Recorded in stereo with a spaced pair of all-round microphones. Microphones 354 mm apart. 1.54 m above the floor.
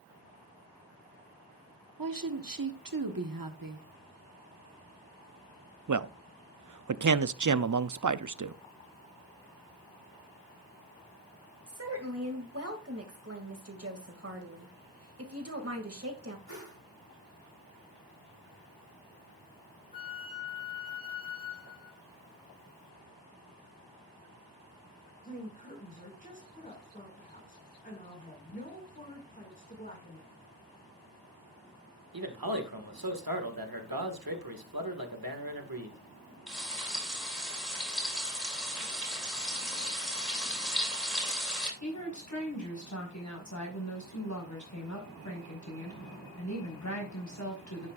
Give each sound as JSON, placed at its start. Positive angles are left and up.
{"t": 2.0, "sound": "a woman speaking", "side_deg": -65, "distance_m": 1.3}
{"t": 5.9, "sound": "a man speaking", "side_deg": -55, "distance_m": 0.5}
{"t": 11.7, "sound": "a woman speaking", "side_deg": -45, "distance_m": 2.5}
{"t": 16.5, "sound": "a whoosh", "side_deg": 85, "distance_m": 4.0}
{"t": 19.9, "sound": "a flute", "side_deg": -70, "distance_m": 3.0}
{"t": 25.2, "sound": "a woman speaking", "side_deg": 25, "distance_m": 4.5}
{"t": 32.1, "sound": "a man speaking", "side_deg": -80, "distance_m": 1.8}
{"t": 36.5, "sound": "frying", "side_deg": 0, "distance_m": 5.5}
{"t": 41.8, "sound": "a woman speaking", "side_deg": 50, "distance_m": 5.0}